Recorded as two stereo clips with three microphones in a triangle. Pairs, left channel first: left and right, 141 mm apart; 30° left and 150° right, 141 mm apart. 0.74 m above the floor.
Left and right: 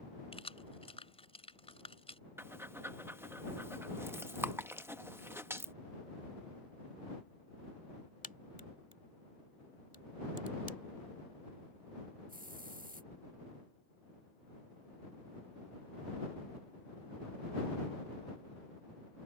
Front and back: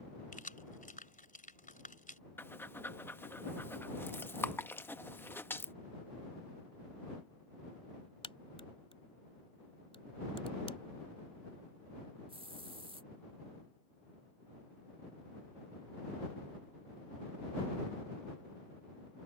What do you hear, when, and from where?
0.3 s keys jangling: 45° left
2.4 s breathing: 30° right
8.2 s a crack: 75° left
12.3 s a hiss: 100° right